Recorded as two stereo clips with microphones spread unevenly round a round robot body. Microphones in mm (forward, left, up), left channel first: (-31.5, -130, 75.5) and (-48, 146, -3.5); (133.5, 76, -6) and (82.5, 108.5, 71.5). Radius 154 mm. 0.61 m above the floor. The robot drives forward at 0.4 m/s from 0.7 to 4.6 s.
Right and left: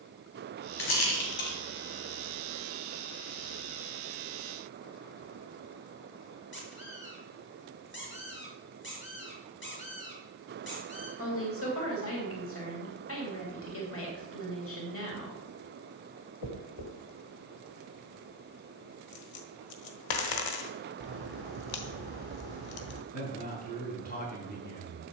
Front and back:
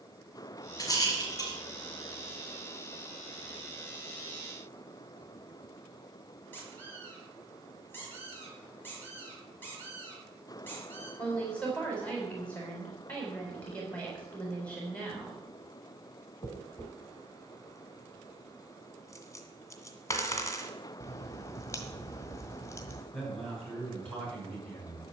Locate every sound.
0.8 s a rattle: 75° right, 3.5 m
6.5 s a squeak: 135° right, 5 m
11.2 s a woman speaking: 130° right, 3.5 m
16.4 s a dropped coin: 65° right, 1.7 m
21.0 s a crack: 80° right, 1.6 m
23.1 s a man speaking: 150° right, 6 m